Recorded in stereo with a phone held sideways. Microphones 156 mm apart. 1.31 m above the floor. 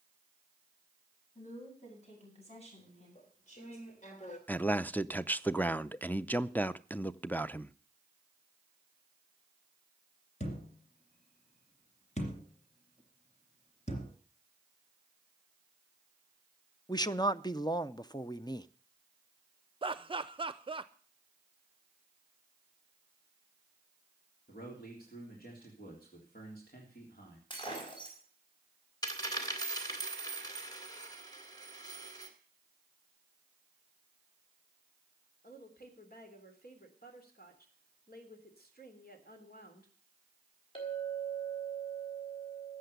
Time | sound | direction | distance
1.4 | a woman speaking | 45° left (ahead or behind) | 9 m
2.8 | chewing | 50° left (ahead or behind) | 3 m
4.5 | a man speaking | 10° left (ahead or behind) | 0.5 m
10.4 | a thud | 45° left (ahead or behind) | 2.5 m
16.9 | a man speaking | 25° left (ahead or behind) | 0.5 m
19.8 | laughter | 35° right (ahead or behind) | 0.5 m
24.5 | a man speaking | 80° left | 3.5 m
27.5 | breaking glass | 30° left (ahead or behind) | 4.5 m
29.0 | a dropped coin | 25° left (ahead or behind) | 2 m
35.4 | a woman speaking | 80° left | 3 m
40.8 | a clink | 35° left (ahead or behind) | 4 m